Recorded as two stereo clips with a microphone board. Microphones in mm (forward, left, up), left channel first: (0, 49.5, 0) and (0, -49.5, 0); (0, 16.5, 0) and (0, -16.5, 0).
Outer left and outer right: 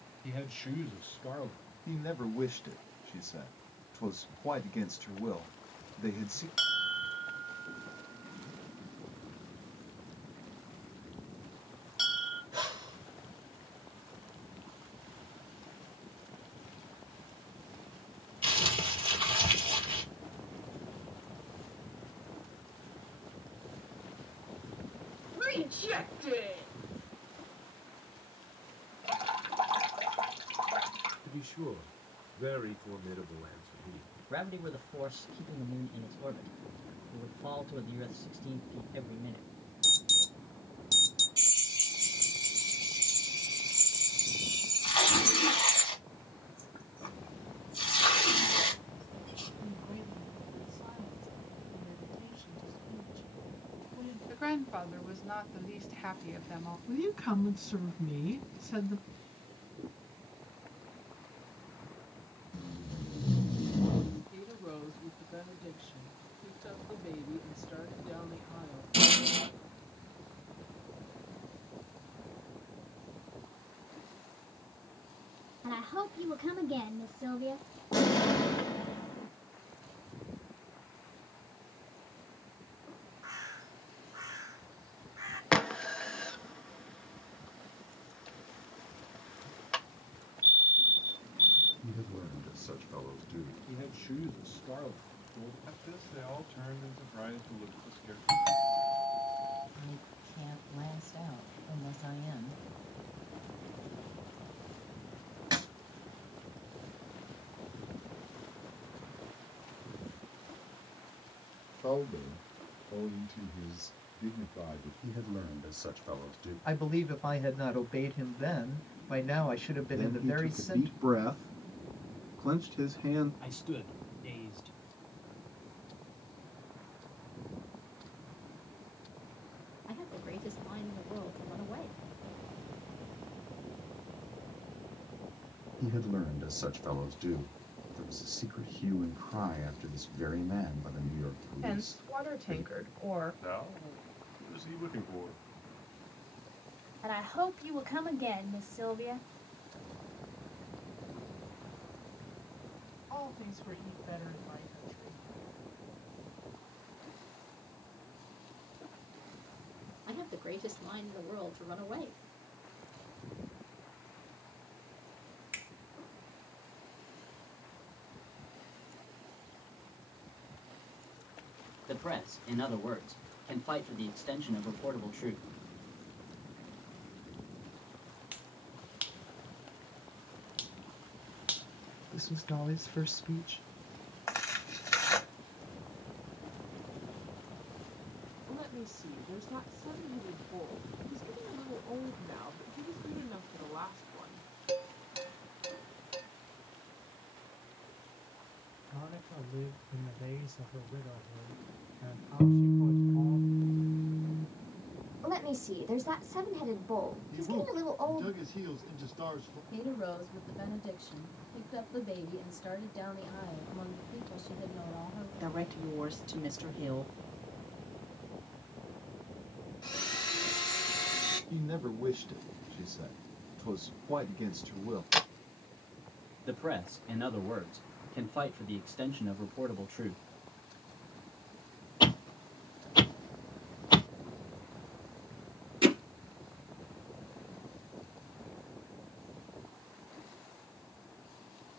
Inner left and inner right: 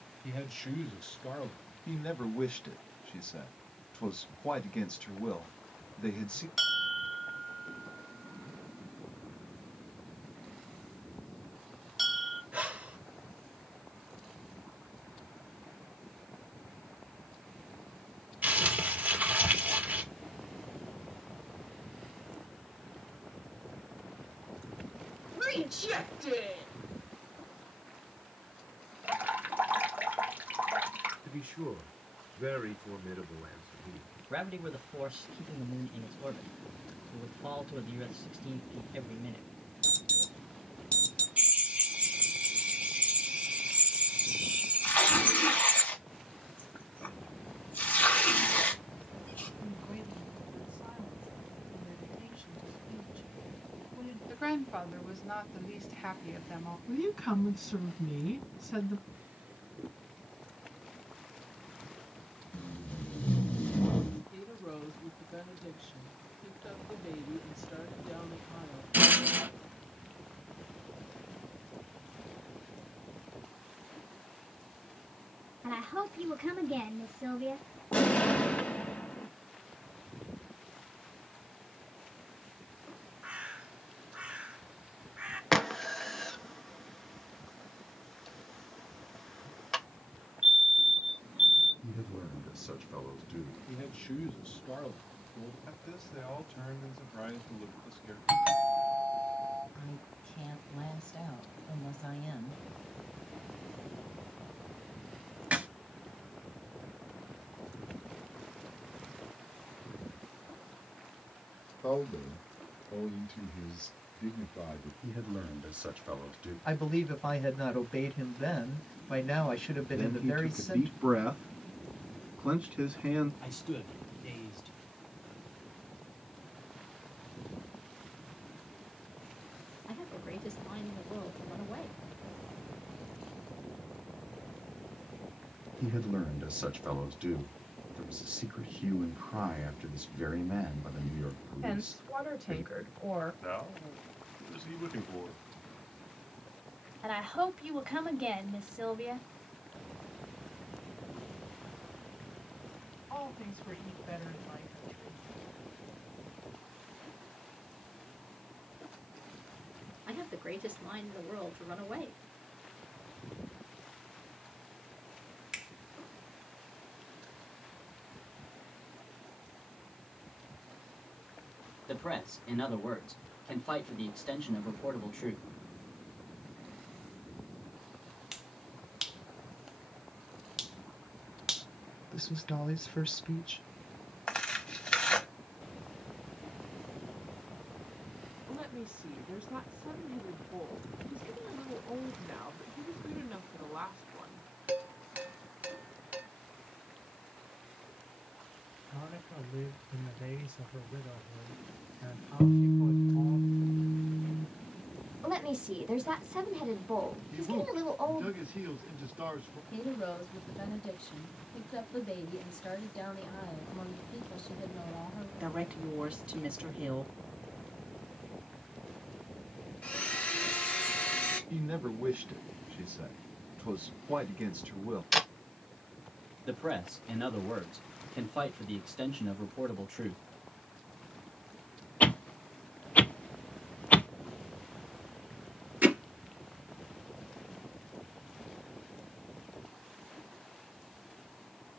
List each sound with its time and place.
0.2 s a man speaking: 5° right (ahead or behind), 1.0 m; by 1.8 s 30° left (ahead or behind), 1.2 m
1.9 s a man speaking: 30° left (ahead or behind), 1.0 m
6.6 s a bell: 5° right (ahead or behind), 0.6 m
12.5 s breathing: 45° right (ahead or behind), 2.5 m
18.4 s crumpling: 65° right (ahead or behind), 2 m
25.4 s a woman speaking: 15° right (ahead or behind), 1.2 m
29.0 s dripping: 75° right (ahead or behind), 1.7 m
31.2 s a man speaking: 45° right (ahead or behind), 2.5 m
34.3 s a man speaking: 40° right (ahead or behind), 2.0 m
39.8 s an alarm: 40° left (ahead or behind), 1.5 m
41.4 s a drill: 40° right (ahead or behind), 2 m
44.8 s tearing paper: 60° left (ahead or behind), 1.3 m
49.6 s a woman speaking: 45° right (ahead or behind), 2.5 m
54.3 s a woman speaking: centre (ahead or behind), 1.0 m
56.9 s a woman speaking: 5° left (ahead or behind), 1.5 m
59.1 s a drawer: 70° right (ahead or behind), 1.6 m
62.5 s tape being pulled: 55° left (ahead or behind), 1.5 m
64.3 s a woman speaking: 5° left (ahead or behind), 1.2 m
68.9 s a rattle: 75° right (ahead or behind), 0.5 m
75.6 s a woman speaking: 45° right (ahead or behind), 1.7 m
77.9 s an explosion: 45° left (ahead or behind), 1.2 m
83.2 s a bird: 40° right (ahead or behind), 0.7 m
85.5 s a crack: 10° left (ahead or behind), 0.6 m
90.4 s a fire alarm: 20° right (ahead or behind), 2.0 m
91.8 s a man speaking: 20° right (ahead or behind), 1.9 m
93.7 s a man speaking: 30° left (ahead or behind), 1.1 m
95.7 s a man speaking: 10° left (ahead or behind), 1.1 m
98.3 s a doorbell: 45° right (ahead or behind), 3 m
99.8 s a woman speaking: 30° left (ahead or behind), 1.5 m
105.5 s a clap: 45° right (ahead or behind), 3 m
111.8 s a man speaking: 30° left (ahead or behind), 1.8 m
115.0 s a man speaking: 50° right (ahead or behind), 2.5 m
116.7 s a man speaking: 15° left (ahead or behind), 1.4 m
119.9 s a man speaking: 40° right (ahead or behind), 2.5 m
123.4 s a man speaking: 5° left (ahead or behind), 1.1 m
129.9 s a woman speaking: 20° left (ahead or behind), 1.2 m
135.8 s a man speaking: 40° right (ahead or behind), 2 m
141.6 s a woman speaking: 10° right (ahead or behind), 1.6 m
143.4 s a man speaking: 35° left (ahead or behind), 1.2 m
147.0 s a woman speaking: 30° right (ahead or behind), 1.2 m
153.1 s a woman speaking: 40° left (ahead or behind), 2 m
160.1 s a woman speaking: 45° right (ahead or behind), 2.5 m
165.5 s a finger snap: 25° right (ahead or behind), 1.0 m
171.9 s a man speaking: 25° left (ahead or behind), 1.6 m
178.3 s a finger snap: 15° right (ahead or behind), 0.8 m
182.1 s a woman speaking: 25° left (ahead or behind), 1.3 m
184.3 s tearing paper: 30° left (ahead or behind), 1.2 m
188.5 s a woman speaking: 40° right (ahead or behind), 2.5 m
194.7 s dishes clattering: 60° right (ahead or behind), 2.5 m
198.9 s a man speaking: 35° right (ahead or behind), 2 m
202.4 s a guitar: 5° left (ahead or behind), 0.7 m
205.2 s a woman speaking: 30° right (ahead or behind), 1.5 m
207.3 s a man speaking: 50° right (ahead or behind), 1.6 m
209.7 s a woman speaking: 40° left (ahead or behind), 1.3 m
215.4 s a woman speaking: 45° right (ahead or behind), 1.6 m
219.8 s a blender: 45° left (ahead or behind), 1.7 m
221.5 s a man speaking: 50° right (ahead or behind), 2.5 m
225.1 s tape being pulled: centre (ahead or behind), 1.0 m
226.5 s a man speaking: 25° right (ahead or behind), 1.3 m
232.0 s a whoosh: 45° left (ahead or behind), 0.5 m
235.8 s hammering: 65° right (ahead or behind), 2 m